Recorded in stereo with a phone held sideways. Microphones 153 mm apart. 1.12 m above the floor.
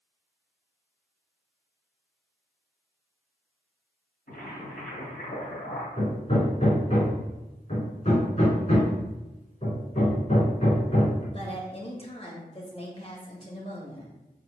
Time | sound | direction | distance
4.3 | boiling | 65° left (ahead or behind) | 2.0 m
6.0 | hammering | 45° left (ahead or behind) | 2.5 m
11.3 | a woman speaking | 35° left (ahead or behind) | 1.6 m